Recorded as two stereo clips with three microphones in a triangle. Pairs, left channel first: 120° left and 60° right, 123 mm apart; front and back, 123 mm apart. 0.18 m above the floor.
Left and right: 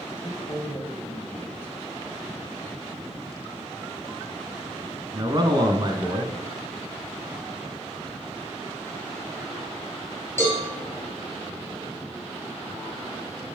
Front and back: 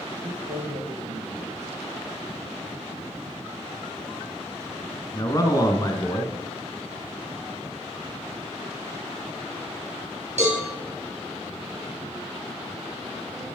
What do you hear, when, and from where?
0.2 s a man speaking: 165° right, 4 m
5.1 s a man speaking: 40° right, 1.4 m
10.4 s a cowbell: 170° right, 4.5 m